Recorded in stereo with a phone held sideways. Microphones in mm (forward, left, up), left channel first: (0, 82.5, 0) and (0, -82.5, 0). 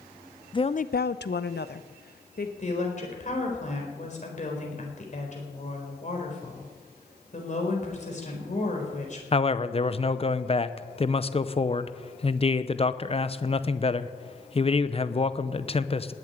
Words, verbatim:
They only bowed to one another. The, the electric power plant was a building at the edge of Royal Waterfall, the low and persistent roar of which... However, there was no going back. They must go forward. And indeed, the doctor asked for nothing better. He would even have welcomed a tempest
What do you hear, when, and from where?
0.5 s a woman speaking: 25° left (ahead or behind), 0.5 m; by 2.5 s 60° left (ahead or behind), 1.5 m
2.6 s a woman speaking: 45° left (ahead or behind), 4 m
9.3 s a man speaking: 35° left (ahead or behind), 0.7 m